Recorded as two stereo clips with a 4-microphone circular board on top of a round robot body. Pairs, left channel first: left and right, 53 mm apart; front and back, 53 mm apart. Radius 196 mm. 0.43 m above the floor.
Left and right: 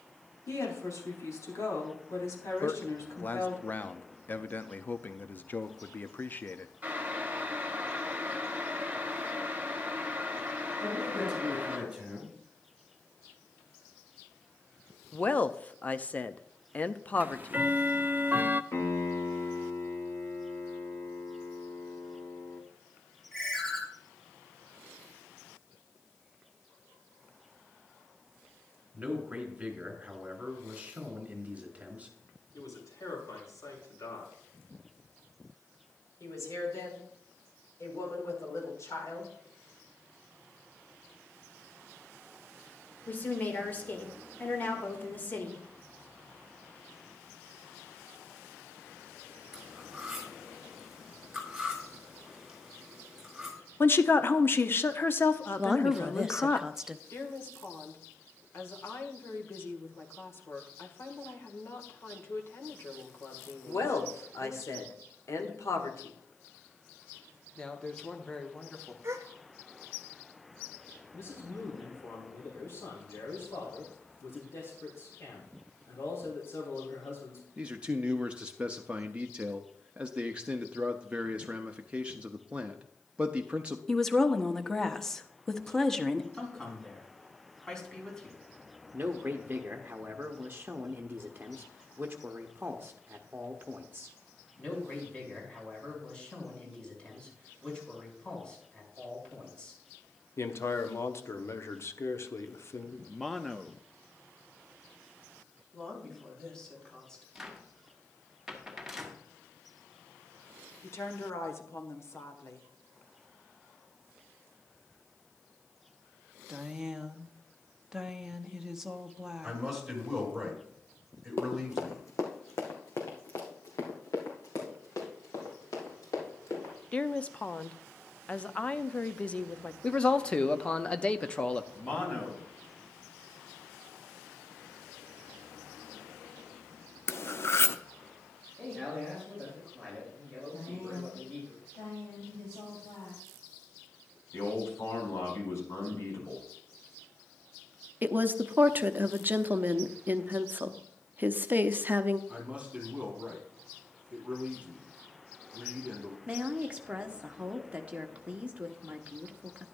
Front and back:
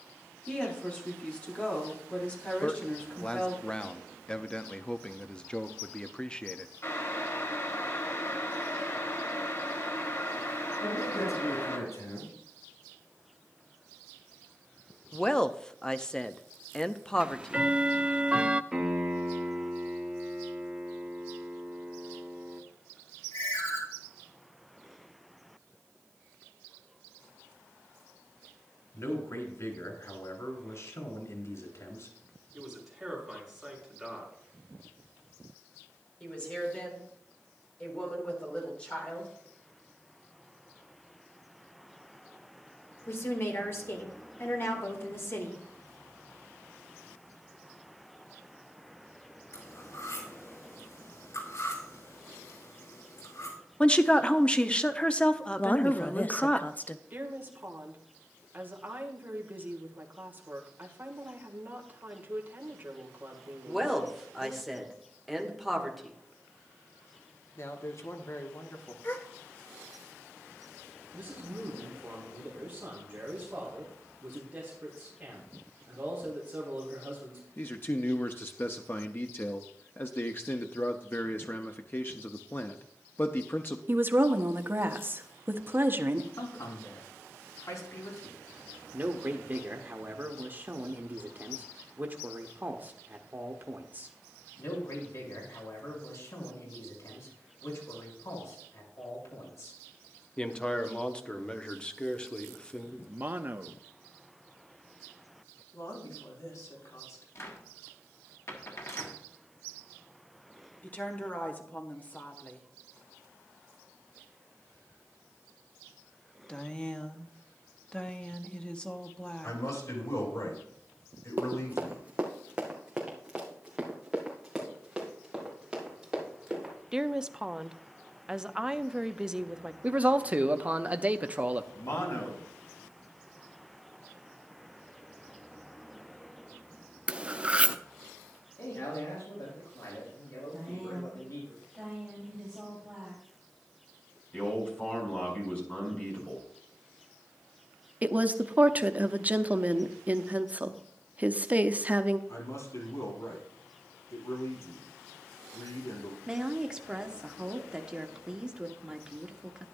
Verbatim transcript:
He had first refused to go, but his parishioners Burton compelled... glanced round, evidently hoping that his joke would be appreciated. Wealth, I said, and poverty. No great vigor, however, was shown in these attempts. It was a terrifying sight to Dot. He was here then? A woman with a little child? We soon made our escape, and are now both in the city. When she got home, she shut herself up Long in her room and cried. Dear Miss Pond, as I am very busy with my classwork, I find that I have not time to attend the German club meetings. Wealth, I said, and poverty. Now, there's one very wonderful. Missus Moon informed me that her son, Jerry's father, was a desperate scam, and also that several of her husband's... These are too numerous to specify in detail, as they extended throughout the various ramifications of the plant. But the principal... He was rolling on the grass, with pleasure in... I'll come there. Christ be with you. No great vigor, however, was shown in these attempts, which were repulsed at all points. No great vigor, however, was shown in these attempts, which were repulsed at all points. The entire monster measured scarcely a fin. Mono. Long before this, said Constant. He turned her eyes upon them sadly. Diane, Diane, it is all black. I must and will write. It relieves me. Dear Miss Pond, as I am very busy with my... We resolved to upon a day patrol of... Mono. Hey, now they asked me about the climate and yellow fever and what they need. Diane, it is all black. The old farm lobby was unbeatable. It was the portrait of a gentleman in pencil, his face having... I must and will write. It relieves me. May I express a hope that you are pleased with my beautiful cathedral?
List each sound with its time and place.
0.5 s a woman speaking: 65° left, 3.5 m
2.6 s a man speaking: 65° left, 0.8 m
6.8 s boiling: 35° right, 2 m
10.8 s a man speaking: 15° right, 7 m
15.1 s a woman speaking: 65° left, 0.8 m
17.2 s ticking: 120° right, 0.7 m
18.7 s a piano: 100° left, 2.5 m
23.3 s a ringtone: 10° left, 4.5 m
28.9 s a man speaking: 25° right, 3.5 m
32.5 s a man speaking: 90° left, 7 m
36.2 s a woman speaking: 70° left, 4.5 m
43.1 s a woman speaking: 35° left, 2.5 m
49.5 s cutlery clinking: 10° right, 5.5 m
53.8 s a woman speaking: 65° left, 1.1 m
55.6 s a woman speaking: 20° right, 0.9 m
57.1 s a woman speaking: 125° left, 2 m
63.6 s a woman speaking: 90° left, 2 m
67.5 s a man speaking: 15° left, 1.7 m
69.0 s a gasp: 50° right, 0.7 m
71.1 s a man speaking: 110° left, 3.5 m
77.6 s a man speaking: 30° right, 0.9 m
83.9 s a woman speaking: 170° left, 1.3 m
86.3 s a man speaking: 10° left, 4.5 m
88.9 s a man speaking: 145° right, 1.1 m
94.6 s a man speaking: 15° left, 6.5 m
100.4 s a man speaking: 70° left, 1.3 m
103.1 s a man speaking: 175° left, 0.8 m
105.7 s a woman speaking: 10° left, 5.5 m
107.3 s a cupboard door: 10° right, 2 m
110.8 s a woman speaking: 60° left, 1.8 m
116.5 s a woman speaking: 30° right, 1.4 m
119.4 s a man speaking: 5° right, 5.5 m
121.4 s running footsteps: 130° left, 1.0 m; by 126.7 s 95° left, 7 m
126.9 s a woman speaking: 120° left, 0.8 m
129.8 s a man speaking: 140° left, 0.9 m
131.7 s a man speaking: 25° left, 3.5 m
137.1 s cutlery clinking: 115° left, 0.8 m
138.6 s a man speaking: 15° left, 5.5 m
140.5 s a woman speaking: 95° left, 4 m
144.3 s a man speaking: 65° left, 5.5 m
148.0 s a woman speaking: 130° right, 0.9 m
152.3 s a man speaking: 25° right, 5 m
156.3 s a woman speaking: 125° right, 1.2 m